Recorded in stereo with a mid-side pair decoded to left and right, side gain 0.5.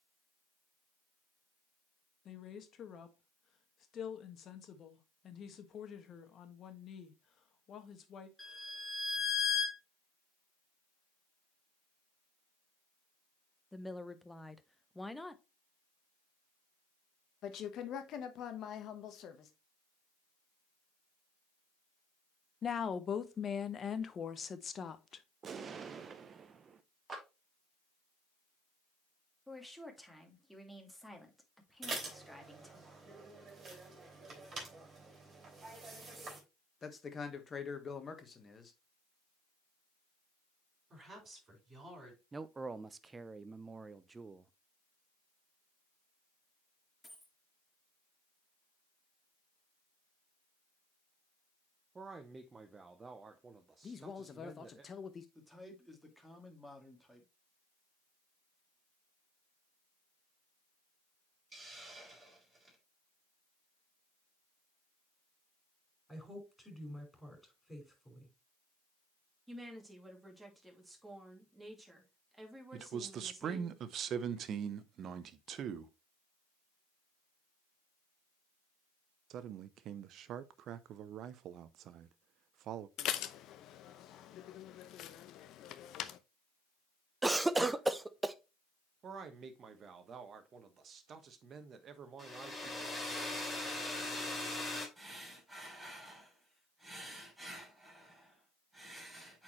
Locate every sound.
2.2 s a woman speaking: 50° left, 1.5 m
8.4 s a violin: straight ahead, 3.5 m
13.7 s a woman speaking: 5° left, 1.0 m
17.4 s a woman speaking: 65° left, 1.2 m
22.6 s a woman speaking: 40° left, 1.0 m
25.4 s an explosion: 45° right, 0.7 m
27.1 s a clap: 35° right, 3 m
29.5 s a woman speaking: straight ahead, 2.5 m
31.8 s dishes clattering: 45° right, 3.5 m
36.8 s a man speaking: 35° left, 1.5 m
40.9 s a woman speaking: 40° right, 4.5 m
42.3 s a man speaking: 30° right, 0.7 m
47.0 s a dropped coin: 10° left, 3.5 m
52.0 s a man speaking: 30° right, 0.8 m
53.8 s a man speaking: 35° left, 0.8 m
55.4 s a man speaking: straight ahead, 2.5 m
61.5 s a hiss: 30° right, 4 m
66.1 s a woman speaking: 10° left, 5 m
69.5 s a woman speaking: 15° right, 2.5 m
72.7 s a man speaking: 60° right, 0.8 m
79.3 s a man speaking: 70° right, 0.6 m
83.0 s dishes clattering: 65° left, 0.6 m
87.2 s a cough: 20° right, 0.6 m
89.0 s a man speaking: 50° right, 1.2 m
92.2 s a hair dryer: 15° left, 3.5 m
95.0 s breathing: 15° right, 4.5 m